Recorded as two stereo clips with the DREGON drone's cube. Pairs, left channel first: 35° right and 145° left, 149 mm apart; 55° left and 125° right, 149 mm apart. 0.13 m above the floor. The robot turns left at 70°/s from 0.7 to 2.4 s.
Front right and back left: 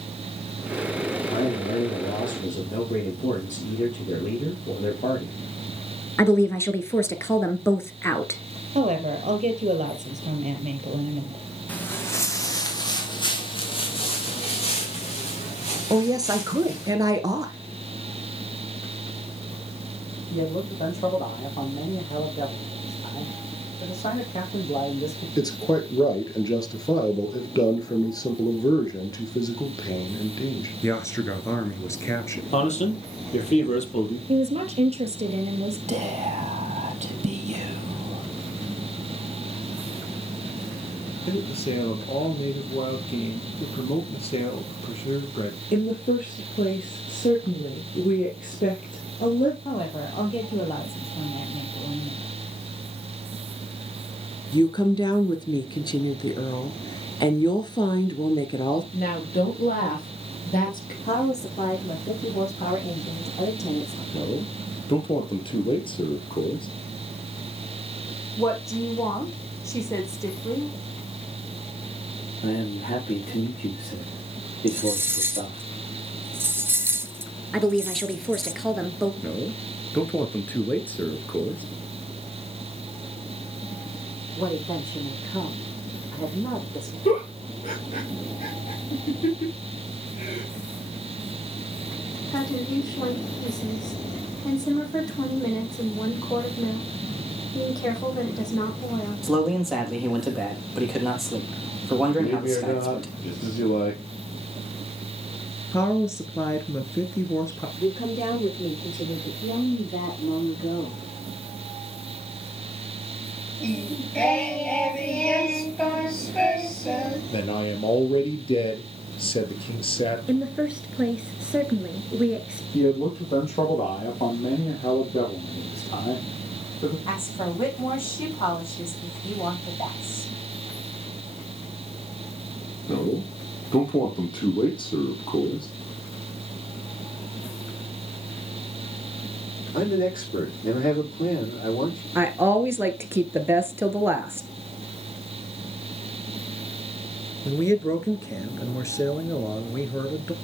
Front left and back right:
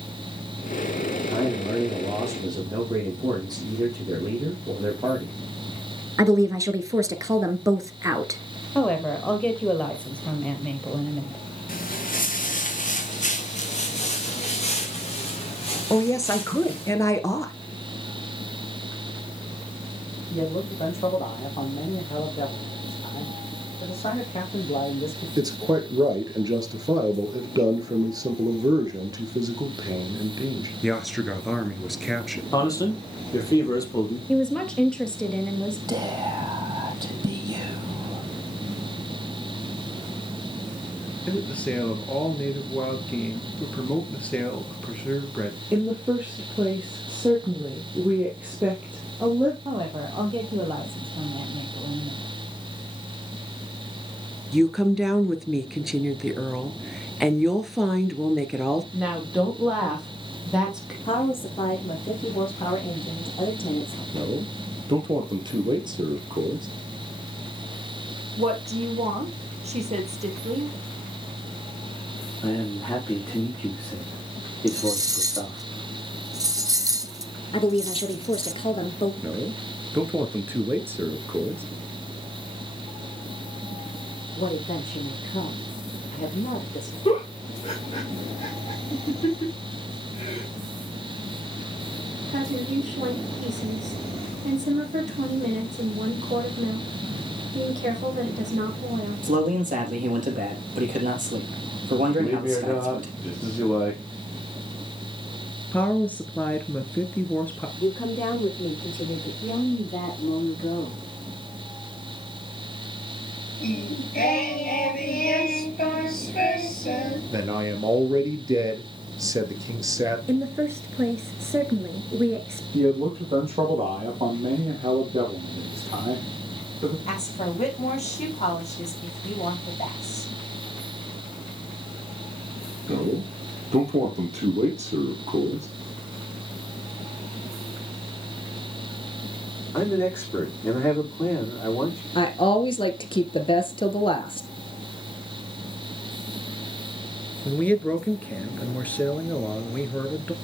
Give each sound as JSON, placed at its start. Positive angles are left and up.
{"t": 1.3, "sound": "a man speaking", "azimuth_deg": 15, "distance_m": 3.5}
{"t": 6.2, "sound": "a woman speaking", "azimuth_deg": -85, "distance_m": 1.1}
{"t": 8.8, "sound": "a woman speaking", "azimuth_deg": 135, "distance_m": 2.0}
{"t": 11.7, "sound": "footsteps", "azimuth_deg": 45, "distance_m": 2.5}
{"t": 15.9, "sound": "a woman speaking", "azimuth_deg": 105, "distance_m": 1.2}
{"t": 20.3, "sound": "a man speaking", "azimuth_deg": 10, "distance_m": 4.5}
{"t": 25.4, "sound": "a man speaking", "azimuth_deg": -80, "distance_m": 2.0}
{"t": 30.8, "sound": "a man speaking", "azimuth_deg": -35, "distance_m": 1.5}
{"t": 32.5, "sound": "a man speaking", "azimuth_deg": -5, "distance_m": 3.0}
{"t": 34.3, "sound": "a woman speaking", "azimuth_deg": 140, "distance_m": 1.6}
{"t": 35.9, "sound": "whispering", "azimuth_deg": 180, "distance_m": 3.5}
{"t": 41.3, "sound": "a man speaking", "azimuth_deg": -20, "distance_m": 2.0}
{"t": 45.7, "sound": "a woman speaking", "azimuth_deg": -45, "distance_m": 2.0}
{"t": 49.6, "sound": "a woman speaking", "azimuth_deg": -75, "distance_m": 3.0}
{"t": 54.5, "sound": "a woman speaking", "azimuth_deg": -40, "distance_m": 1.2}
{"t": 58.9, "sound": "a woman speaking", "azimuth_deg": -40, "distance_m": 4.5}
{"t": 61.0, "sound": "a woman speaking", "azimuth_deg": 5, "distance_m": 4.5}
{"t": 64.1, "sound": "a man speaking", "azimuth_deg": -75, "distance_m": 2.0}
{"t": 68.4, "sound": "a woman speaking", "azimuth_deg": -100, "distance_m": 2.5}
{"t": 72.4, "sound": "a man speaking", "azimuth_deg": -15, "distance_m": 5.5}
{"t": 74.7, "sound": "cutlery clinking", "azimuth_deg": -155, "distance_m": 0.7}
{"t": 77.5, "sound": "a woman speaking", "azimuth_deg": 55, "distance_m": 1.3}
{"t": 79.2, "sound": "a man speaking", "azimuth_deg": -85, "distance_m": 1.1}
{"t": 84.3, "sound": "a woman speaking", "azimuth_deg": 25, "distance_m": 5.0}
{"t": 87.0, "sound": "a giggle", "azimuth_deg": 0, "distance_m": 4.0}
{"t": 92.3, "sound": "a woman speaking", "azimuth_deg": -95, "distance_m": 3.5}
{"t": 99.2, "sound": "a man speaking", "azimuth_deg": -125, "distance_m": 3.5}
{"t": 102.1, "sound": "a man speaking", "azimuth_deg": -25, "distance_m": 2.5}
{"t": 105.7, "sound": "a woman speaking", "azimuth_deg": -5, "distance_m": 1.1}
{"t": 107.8, "sound": "a woman speaking", "azimuth_deg": 0, "distance_m": 5.5}
{"t": 109.4, "sound": "a woman speaking", "azimuth_deg": 0, "distance_m": 6.0}
{"t": 113.6, "sound": "singing", "azimuth_deg": 50, "distance_m": 6.0}
{"t": 117.3, "sound": "a man speaking", "azimuth_deg": -65, "distance_m": 1.6}
{"t": 120.3, "sound": "a woman speaking", "azimuth_deg": -145, "distance_m": 1.1}
{"t": 122.7, "sound": "a man speaking", "azimuth_deg": -80, "distance_m": 4.0}
{"t": 127.1, "sound": "a woman speaking", "azimuth_deg": 15, "distance_m": 6.0}
{"t": 132.9, "sound": "a man speaking", "azimuth_deg": -90, "distance_m": 4.0}
{"t": 139.7, "sound": "a man speaking", "azimuth_deg": -20, "distance_m": 5.5}
{"t": 142.2, "sound": "a woman speaking", "azimuth_deg": 80, "distance_m": 1.4}
{"t": 147.4, "sound": "a man speaking", "azimuth_deg": -5, "distance_m": 1.1}